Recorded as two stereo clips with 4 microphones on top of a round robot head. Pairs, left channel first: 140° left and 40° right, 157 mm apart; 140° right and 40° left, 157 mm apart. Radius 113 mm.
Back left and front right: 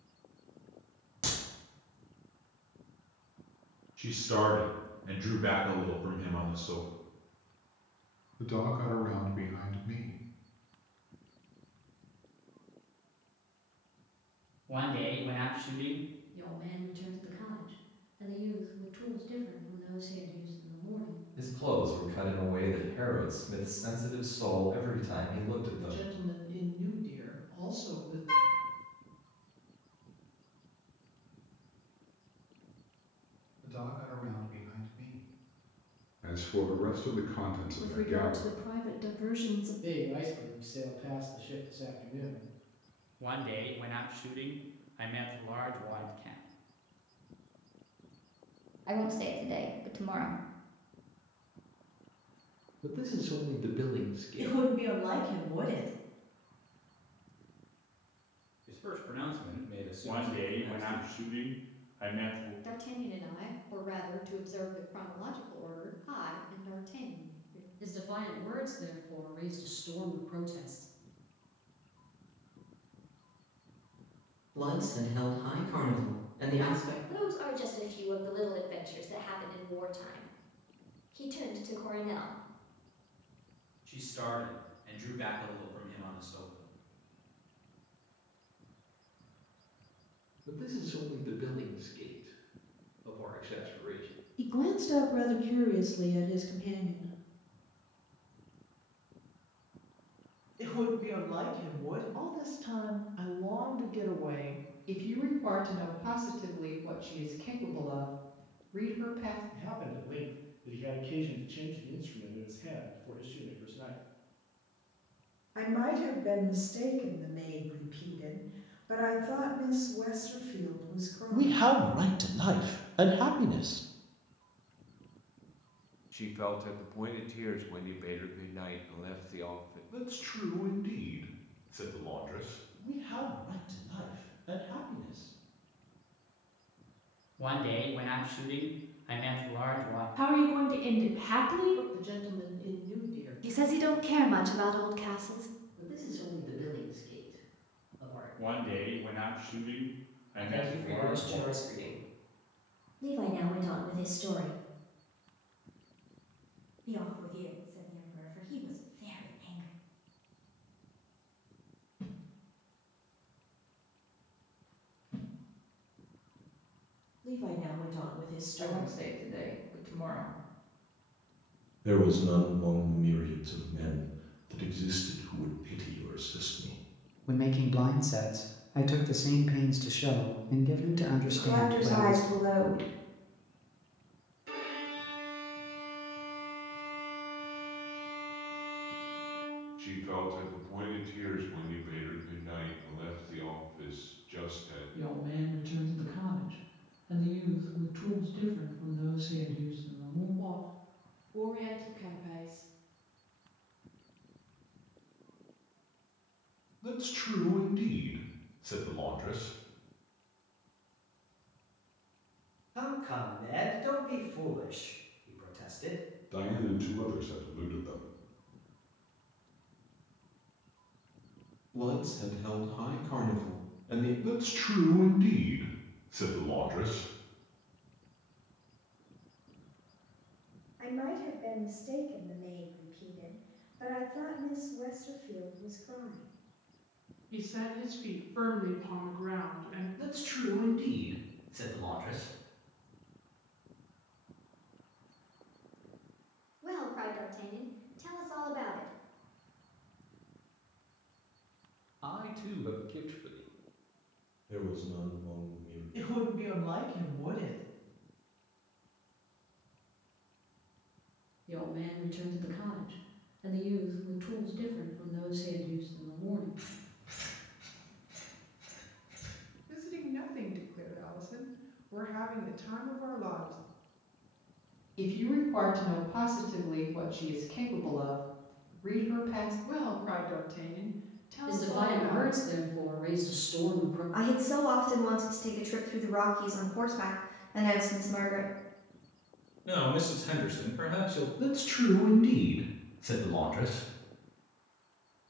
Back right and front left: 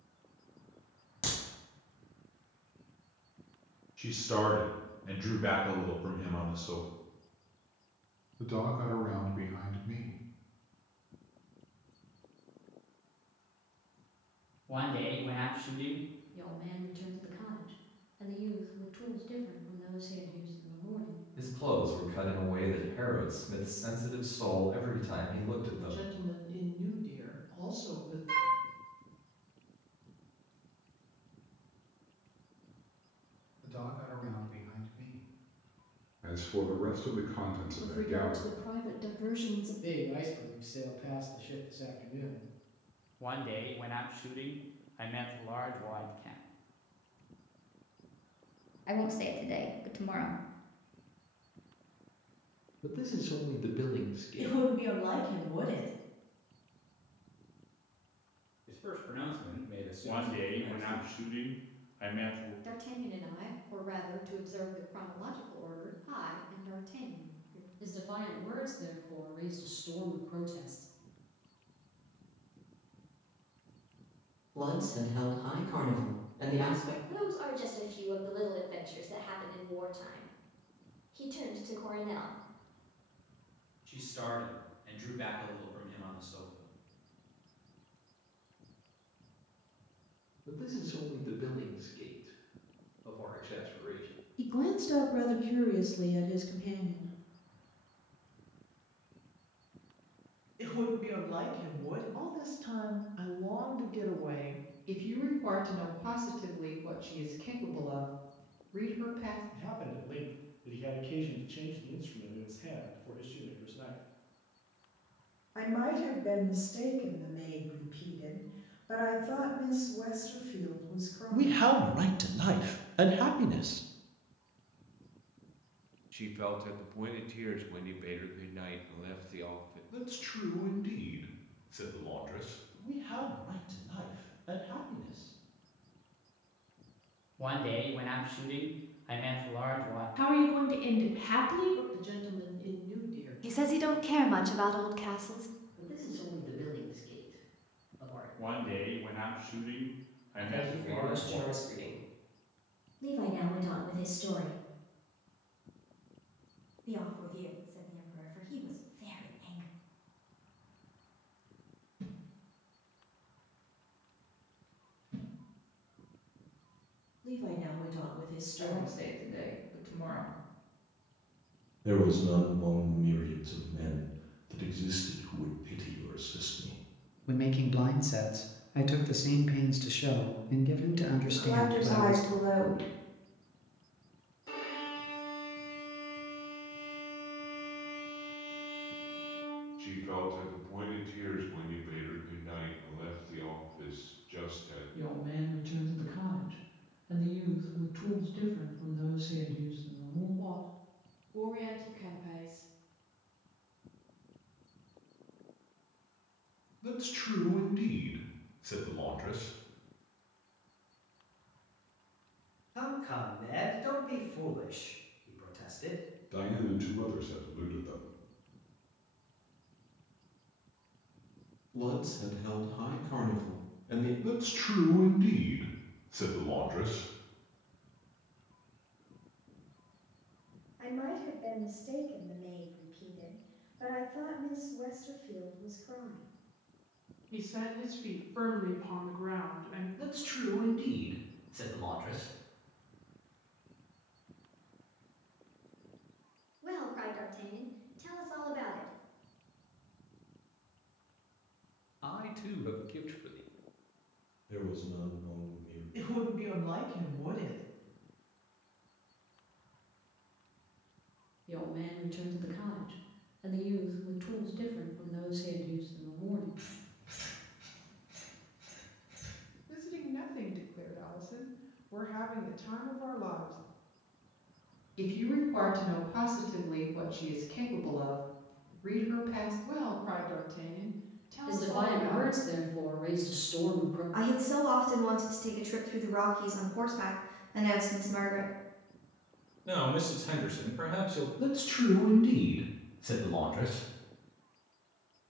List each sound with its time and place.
1.2 s a crack: 85° right, 1.6 m
4.0 s a man speaking: 50° right, 0.7 m
8.4 s a man speaking: 110° left, 0.6 m
14.7 s a man speaking: 75° right, 1.9 m
16.3 s a woman speaking: 55° right, 1.6 m
21.4 s a man speaking: 50° right, 2 m
25.8 s a woman speaking: 15° right, 2 m
28.3 s a flute: 70° left, 1.0 m
33.6 s a man speaking: 15° right, 2 m
36.2 s a man speaking: 110° left, 0.8 m
37.8 s a woman speaking: 155° left, 0.5 m
39.8 s a man speaking: 100° right, 1.1 m
43.2 s a man speaking: 65° right, 0.6 m
48.9 s a woman speaking: 105° right, 0.6 m
52.8 s a man speaking: 95° right, 0.5 m
54.4 s a woman speaking: 80° right, 1.8 m
58.7 s a man speaking: 30° right, 1.8 m
60.0 s a man speaking: 115° right, 1.1 m
62.6 s a woman speaking: 90° left, 0.9 m
67.8 s a woman speaking: 25° right, 1.3 m
74.5 s a man speaking: 30° right, 2.5 m
77.0 s a woman speaking: 105° left, 0.9 m
83.9 s a man speaking: 55° right, 2 m
90.5 s a man speaking: 70° right, 1.3 m
94.4 s a woman speaking: 175° right, 0.6 m
100.6 s a woman speaking: 25° left, 1.1 m
102.1 s a woman speaking: straight ahead, 0.7 m
104.9 s a woman speaking: straight ahead, 1.3 m
109.5 s a man speaking: 50° right, 1.3 m
115.5 s a woman speaking: 65° right, 1.5 m
121.3 s a man speaking: 20° left, 0.5 m
126.1 s a man speaking: 65° left, 0.5 m
129.9 s a man speaking: 145° right, 0.9 m
132.8 s a man speaking: 45° right, 1.2 m
137.4 s a man speaking: 135° left, 0.8 m
140.2 s a woman speaking: 115° right, 1.0 m
141.9 s a woman speaking: 35° left, 1.2 m
143.4 s a woman speaking: 50° right, 0.6 m
145.8 s a man speaking: 55° right, 1.8 m
148.4 s a man speaking: 35° right, 1.9 m
150.4 s a man speaking: 10° right, 2 m
153.0 s a woman speaking: 130° right, 1.3 m
156.9 s a woman speaking: 30° right, 2.0 m
162.0 s a whoosh: 60° left, 0.7 m
167.2 s a woman speaking: 150° right, 0.9 m
168.6 s a woman speaking: 135° right, 0.9 m
171.8 s a man speaking: 25° right, 0.8 m
177.3 s a man speaking: 150° right, 0.7 m
181.3 s a woman speaking: 75° right, 1.6 m
184.5 s a violin: 70° right, 0.8 m
189.8 s a man speaking: 15° right, 2 m
194.9 s a woman speaking: 5° left, 2.5 m
200.4 s a woman speaking: 10° left, 0.6 m
206.8 s a man speaking: 160° right, 1.0 m
212.8 s a man speaking: 95° right, 1.3 m
216.3 s a man speaking: 155° right, 1.0 m
221.7 s a man speaking: 145° right, 1.2 m
224.2 s a man speaking: 30° right, 1.6 m
230.8 s a woman speaking: 10° right, 1.8 m
237.3 s a woman speaking: 30° right, 1.3 m
240.0 s a man speaking: 40° right, 2 m
246.6 s a woman speaking: 30° left, 1.2 m
252.0 s a man speaking: 110° right, 0.6 m
254.5 s a man speaking: 115° right, 1.4 m
255.9 s a woman speaking: 15° left, 1.8 m
261.5 s a woman speaking: 50° right, 1.9 m
266.6 s a squeak: 15° left, 1.9 m
269.7 s a woman speaking: 75° right, 0.9 m
275.0 s a woman speaking: 145° right, 1.4 m
279.6 s a woman speaking: 110° left, 1.1 m
281.5 s a woman speaking: 45° right, 2 m
284.1 s a woman speaking: 60° left, 0.8 m
289.7 s a man speaking: 115° left, 0.8 m
291.4 s a man speaking: 160° left, 0.8 m